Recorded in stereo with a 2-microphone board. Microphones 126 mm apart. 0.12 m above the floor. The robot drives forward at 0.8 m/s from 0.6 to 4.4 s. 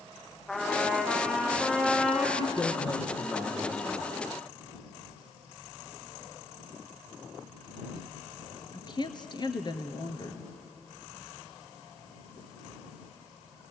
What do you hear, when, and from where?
0.5 s a trumpet: 5° left (ahead or behind), 9 m
2.4 s a man speaking: 40° left (ahead or behind), 2 m; by 4.2 s 30° left (ahead or behind), 3 m
8.7 s a woman speaking: 35° left (ahead or behind), 2 m